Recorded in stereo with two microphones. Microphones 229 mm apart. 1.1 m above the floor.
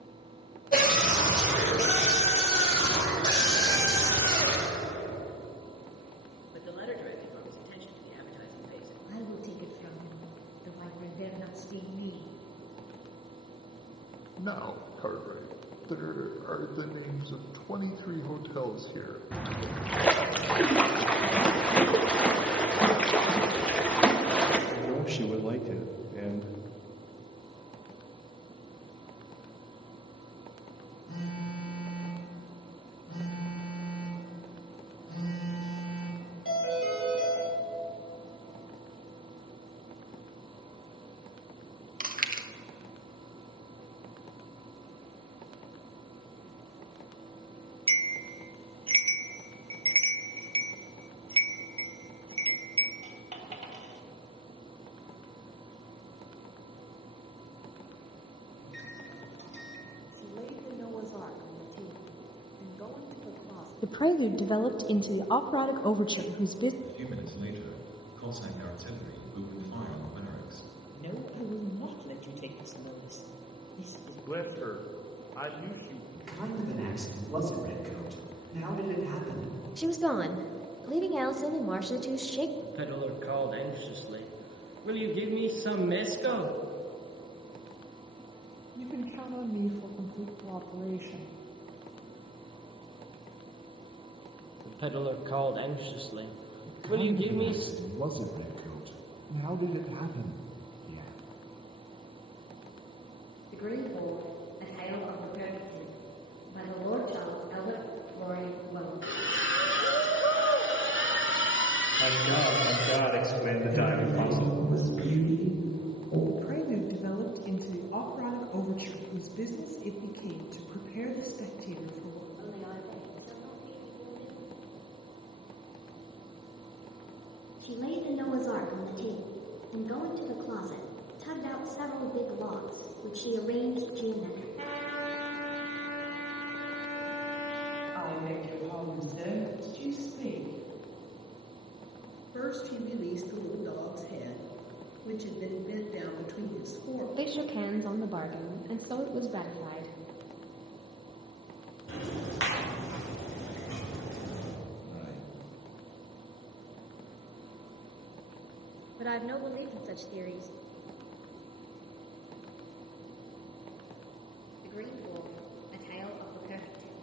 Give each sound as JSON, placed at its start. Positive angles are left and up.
{"t": 0.7, "sound": "a scream", "side_deg": 40, "distance_m": 4.5}
{"t": 6.5, "sound": "a man speaking", "side_deg": 65, "distance_m": 1.3}
{"t": 9.1, "sound": "a woman speaking", "side_deg": 50, "distance_m": 1.2}
{"t": 14.4, "sound": "a man speaking", "side_deg": 20, "distance_m": 0.7}
{"t": 19.3, "sound": "a splash", "side_deg": 5, "distance_m": 0.8}
{"t": 24.7, "sound": "a man speaking", "side_deg": 5, "distance_m": 1.0}
{"t": 31.1, "sound": "a phone buzzing", "side_deg": 90, "distance_m": 3.0}
{"t": 36.5, "sound": "a doorbell", "side_deg": 70, "distance_m": 3.0}
{"t": 42.0, "sound": "chewing", "side_deg": -40, "distance_m": 0.7}
{"t": 47.9, "sound": "a bell", "side_deg": -30, "distance_m": 0.5}
{"t": 53.0, "sound": "a dropped coin", "side_deg": -35, "distance_m": 1.6}
{"t": 58.6, "sound": "a microwave", "side_deg": 55, "distance_m": 1.6}
{"t": 60.1, "sound": "a woman speaking", "side_deg": 10, "distance_m": 1.5}
{"t": 63.8, "sound": "a woman speaking", "side_deg": 20, "distance_m": 0.5}
{"t": 66.8, "sound": "a man speaking", "side_deg": -75, "distance_m": 1.9}
{"t": 70.9, "sound": "a woman speaking", "side_deg": 30, "distance_m": 1.1}
{"t": 74.2, "sound": "a man speaking", "side_deg": 10, "distance_m": 1.1}
{"t": 76.1, "sound": "a man speaking", "side_deg": 0, "distance_m": 3.5}
{"t": 79.8, "sound": "a woman speaking", "side_deg": 5, "distance_m": 0.9}
{"t": 82.6, "sound": "a man speaking", "side_deg": -60, "distance_m": 1.1}
{"t": 88.8, "sound": "a woman speaking", "side_deg": -10, "distance_m": 0.7}
{"t": 94.7, "sound": "a man speaking", "side_deg": -25, "distance_m": 0.7}
{"t": 96.7, "sound": "a man speaking", "side_deg": -25, "distance_m": 0.8}
{"t": 103.5, "sound": "a woman speaking", "side_deg": 45, "distance_m": 1.4}
{"t": 109.0, "sound": "a splash", "side_deg": 60, "distance_m": 0.9}
{"t": 112.0, "sound": "a man speaking", "side_deg": 45, "distance_m": 2.0}
{"t": 113.7, "sound": "a woman speaking", "side_deg": 80, "distance_m": 4.5}
{"t": 116.3, "sound": "a woman speaking", "side_deg": 45, "distance_m": 1.3}
{"t": 122.4, "sound": "a woman speaking", "side_deg": -10, "distance_m": 3.0}
{"t": 127.6, "sound": "a woman speaking", "side_deg": 75, "distance_m": 1.5}
{"t": 134.6, "sound": "a trumpet", "side_deg": -30, "distance_m": 2.5}
{"t": 137.9, "sound": "a woman speaking", "side_deg": 0, "distance_m": 5.0}
{"t": 142.3, "sound": "a woman speaking", "side_deg": 50, "distance_m": 1.6}
{"t": 147.1, "sound": "a woman speaking", "side_deg": -25, "distance_m": 0.7}
{"t": 151.9, "sound": "ticking", "side_deg": 70, "distance_m": 3.5}
{"t": 154.8, "sound": "a man speaking", "side_deg": 45, "distance_m": 1.8}
{"t": 159.0, "sound": "a woman speaking", "side_deg": -50, "distance_m": 0.7}
{"t": 164.6, "sound": "a woman speaking", "side_deg": 40, "distance_m": 1.4}